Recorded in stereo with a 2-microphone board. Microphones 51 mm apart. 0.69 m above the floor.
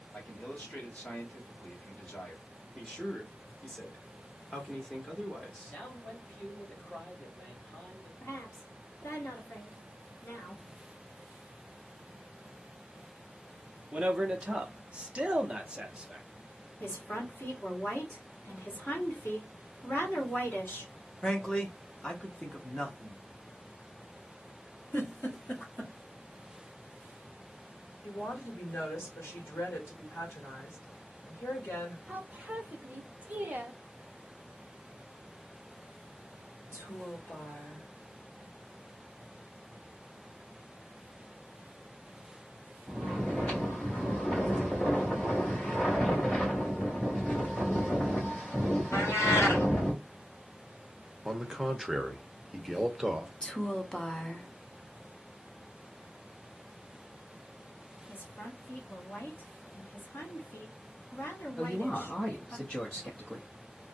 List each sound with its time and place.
0.1 s a man speaking: 25° left (ahead or behind), 1.6 m
2.8 s a man speaking: 20° left (ahead or behind), 1.1 m
5.7 s a man speaking: 40° left (ahead or behind), 1.7 m
8.2 s a woman speaking: 65° left (ahead or behind), 1.6 m
13.9 s a man speaking: 20° right (ahead or behind), 0.7 m
16.8 s a woman speaking: 50° left (ahead or behind), 1.5 m
21.2 s a man speaking: 20° left (ahead or behind), 1.0 m
24.9 s a giggle: 40° left (ahead or behind), 1.4 m
28.0 s a woman speaking: 65° left (ahead or behind), 1.8 m
32.1 s a woman speaking: 30° right (ahead or behind), 0.7 m
36.7 s a woman speaking: 65° left (ahead or behind), 1.7 m
42.9 s snoring: 35° left (ahead or behind), 1.6 m
48.9 s a cat meowing: 65° left (ahead or behind), 1.4 m
51.2 s a man speaking: 5° right (ahead or behind), 0.6 m
53.4 s a woman speaking: 15° left (ahead or behind), 0.5 m
58.1 s a woman speaking: 45° left (ahead or behind), 1.0 m
61.6 s a woman speaking: 20° left (ahead or behind), 0.8 m